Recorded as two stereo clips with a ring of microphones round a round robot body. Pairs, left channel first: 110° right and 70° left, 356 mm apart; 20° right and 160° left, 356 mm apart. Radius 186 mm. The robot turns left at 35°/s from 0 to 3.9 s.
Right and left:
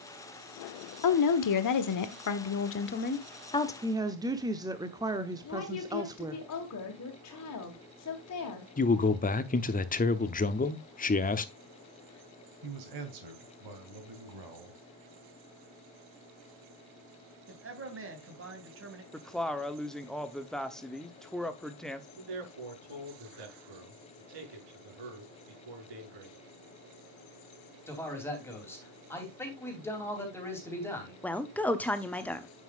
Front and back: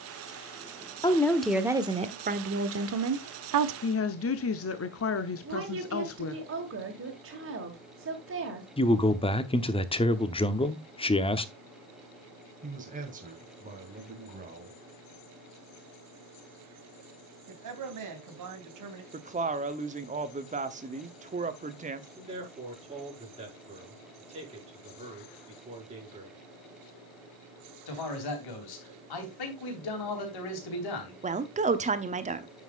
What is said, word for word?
Oh no, dear, that isn't it, cried the old gentleman. I'll t he has duties that require his presence elsewhere. Why do you give to the ogre your child, so fair? You will go back into that terrible jungle? She asked. He was answered by a loving growl. If ever a man combined determination... For Clara, losing all vivacity, tore up her dance. He therefore told the deaf girl to take it to the verdict before daybreak. So far as that goes, I think we've done all that there is to be done. Well, go, Tanya, my darling.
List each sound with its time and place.
1.0 s a woman speaking: 100° right, 1.2 m; by 3.7 s 170° left, 1.2 m
3.8 s a woman speaking: 5° right, 1.0 m
5.4 s a woman speaking: 155° right, 2 m
8.8 s a man speaking: 80° right, 0.9 m
12.6 s a man speaking: 90° left, 2.5 m
17.5 s a man speaking: 120° left, 3.5 m
19.1 s a woman speaking: 165° left, 1.1 m
22.2 s a man speaking: 85° left, 6 m
27.9 s a man speaking: 30° right, 3.5 m
31.2 s a woman speaking: 170° left, 1.0 m